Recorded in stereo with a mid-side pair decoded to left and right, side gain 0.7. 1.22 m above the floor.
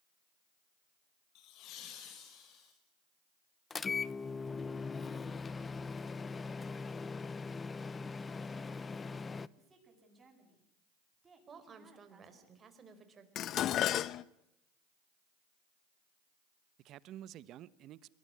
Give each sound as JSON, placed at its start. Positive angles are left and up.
{"t": 1.4, "sound": "laughter", "azimuth_deg": 60, "distance_m": 1.4}
{"t": 3.7, "sound": "a microwave", "azimuth_deg": 20, "distance_m": 0.7}
{"t": 9.6, "sound": "a woman speaking", "azimuth_deg": -20, "distance_m": 9.5}
{"t": 11.5, "sound": "a woman speaking", "azimuth_deg": -30, "distance_m": 4.5}
{"t": 13.3, "sound": "dishes clattering", "azimuth_deg": 45, "distance_m": 0.8}
{"t": 16.8, "sound": "a man speaking", "azimuth_deg": -50, "distance_m": 1.1}